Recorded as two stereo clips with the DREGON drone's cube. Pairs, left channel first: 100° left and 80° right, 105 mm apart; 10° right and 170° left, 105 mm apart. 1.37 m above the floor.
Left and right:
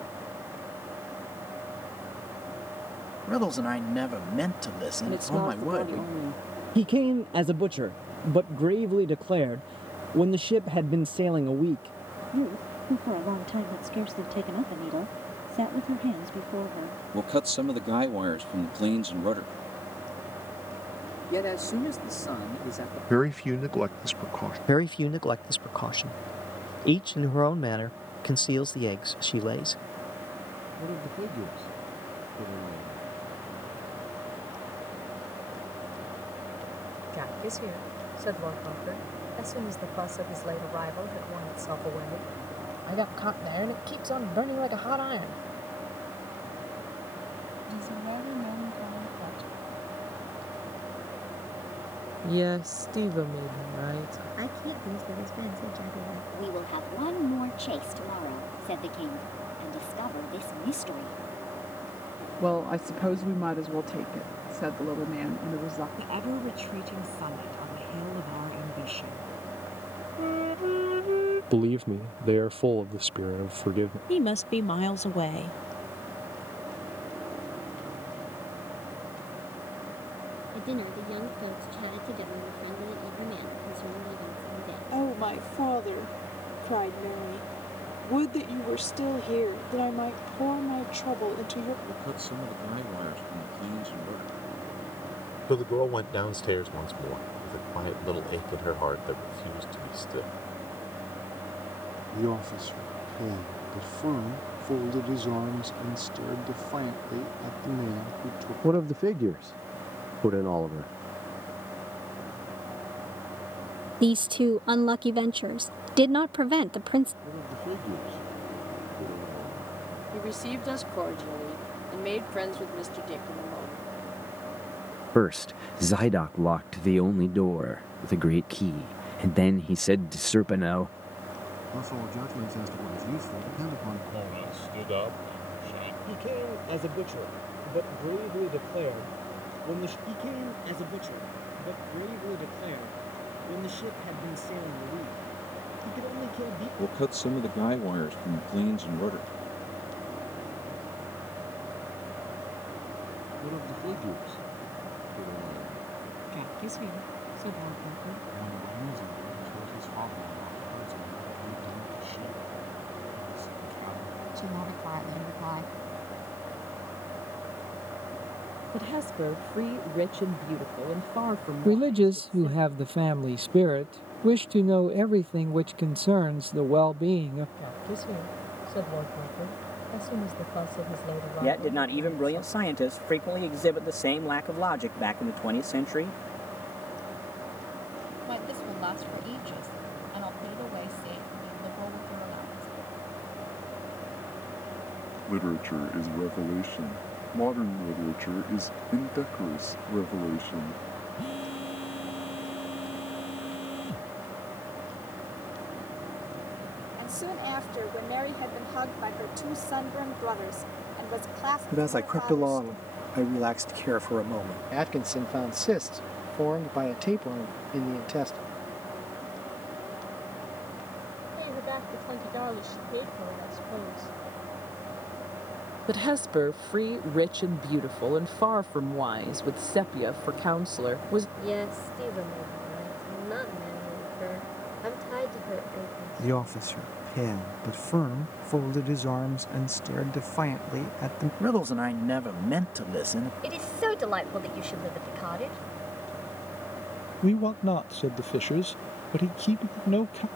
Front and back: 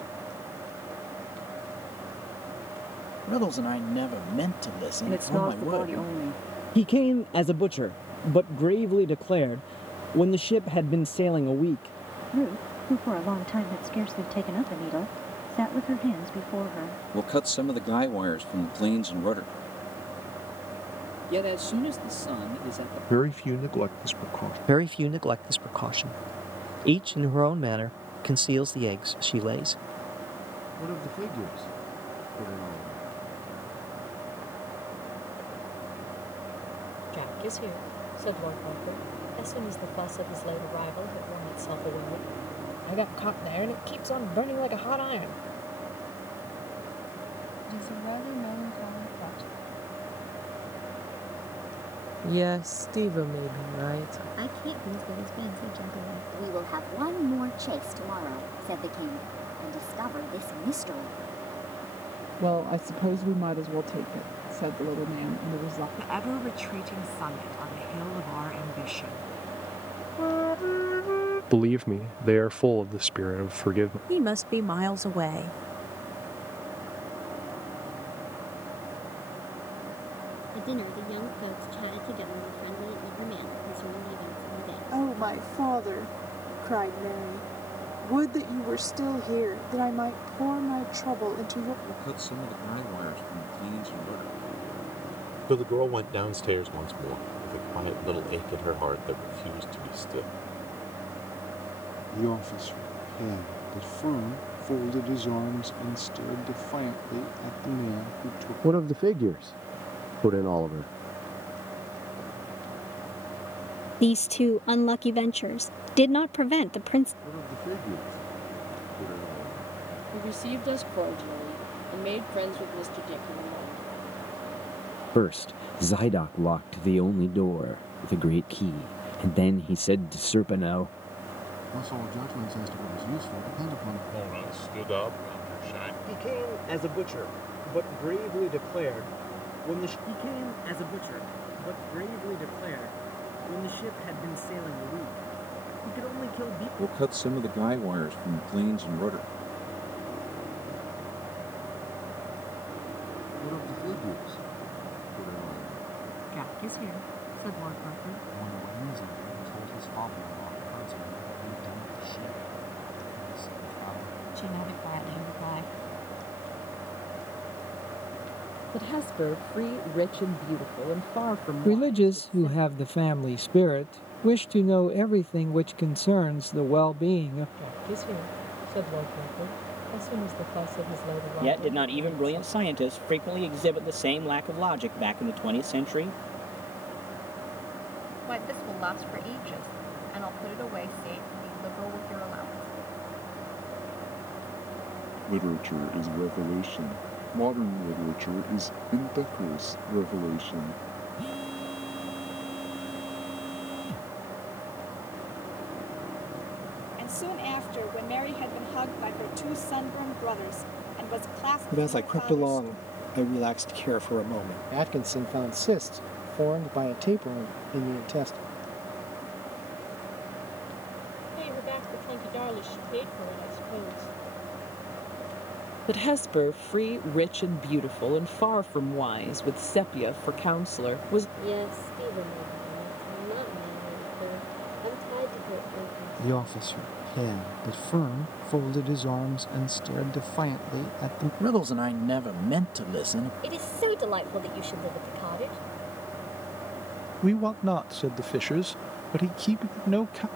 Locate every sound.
3.3 s a man speaking: 15° left
5.1 s a woman speaking: 115° right
6.8 s a man speaking: 45° right
12.3 s a woman speaking: 90° right
17.1 s a man speaking: 50° right
21.3 s a man speaking: 160° left
23.1 s a man speaking: 10° left
24.7 s a man speaking: 135° left
30.8 s a man speaking: 100° right
37.1 s a woman speaking: 15° right
42.9 s a woman speaking: 35° right
47.7 s a woman speaking: 50° right
52.2 s a woman speaking: 130° right
54.4 s a woman speaking: 140° right
56.3 s a woman speaking: 115° left
62.4 s a woman speaking: 160° right
66.0 s a woman speaking: 105° right
70.2 s a flute: 75° right
71.5 s a man speaking: 110° right
74.1 s a woman speaking: 105° left
80.5 s a woman speaking: 45° right
84.9 s a woman speaking: 115° left
91.8 s a man speaking: 50° right
95.5 s a man speaking: 140° left
102.1 s a man speaking: 40° right
108.6 s a man speaking: 140° right
114.0 s a woman speaking: 35° right
117.2 s a man speaking: 75° right
120.1 s a woman speaking: 170° right
125.2 s a man speaking: 15° left
131.7 s a man speaking: 145° right
134.1 s a man speaking: 95° right
136.1 s a man speaking: 95° right
140.1 s a man speaking: 85° right
146.8 s a man speaking: 125° left
153.4 s a man speaking: 60° right
156.3 s a woman speaking: 85° right
158.3 s a man speaking: 55° right
164.3 s a woman speaking: 25° right
168.7 s a woman speaking: 55° right
171.7 s a man speaking: 40° right
177.6 s a woman speaking: 145° left
181.4 s a man speaking: 160° left
188.3 s a woman speaking: 110° right
195.3 s a man speaking: 165° left
201.2 s a phone buzzing: 80° left
207.0 s a woman speaking: 30° right
211.7 s a man speaking: 15° right
214.7 s a man speaking: 165° right
221.3 s a woman speaking: 25° right
225.9 s a woman speaking: 30° right
231.4 s a woman speaking: 165° right
236.2 s a man speaking: 35° left
241.4 s a man speaking: 150° right
243.4 s a woman speaking: 160° right
247.2 s a man speaking: 80° left